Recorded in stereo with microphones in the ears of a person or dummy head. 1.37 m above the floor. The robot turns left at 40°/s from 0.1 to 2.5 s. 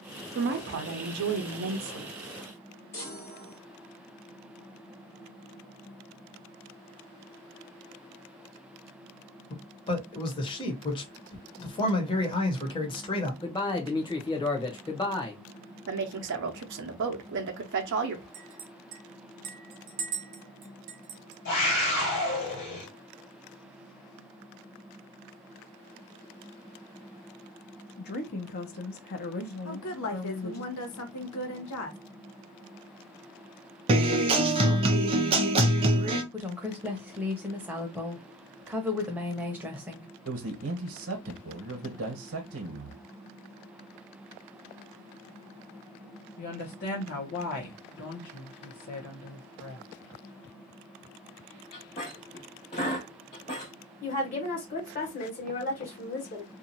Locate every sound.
0.3 s a woman speaking: 55° right, 0.6 m; by 2.1 s 125° right, 0.6 m
2.9 s a chime: 20° left (ahead or behind), 1.0 m
9.5 s a man speaking: 25° left (ahead or behind), 1.0 m
13.4 s a man speaking: 20° left (ahead or behind), 0.8 m
15.9 s a woman speaking: 55° right (ahead or behind), 0.7 m
18.3 s a clink: 40° right (ahead or behind), 0.6 m
21.4 s a scream: 55° left (ahead or behind), 1.5 m
28.0 s a woman speaking: 45° left (ahead or behind), 0.6 m
29.6 s a woman speaking: 80° left, 0.9 m
33.9 s a guitar: 30° right (ahead or behind), 0.5 m
36.3 s a woman speaking: 5° right (ahead or behind), 0.8 m
40.2 s a man speaking: 70° right (ahead or behind), 1.0 m
46.4 s a woman speaking: 60° left (ahead or behind), 0.9 m
51.7 s a squeak: 25° left (ahead or behind), 1.5 m
54.0 s a woman speaking: 45° left (ahead or behind), 1.3 m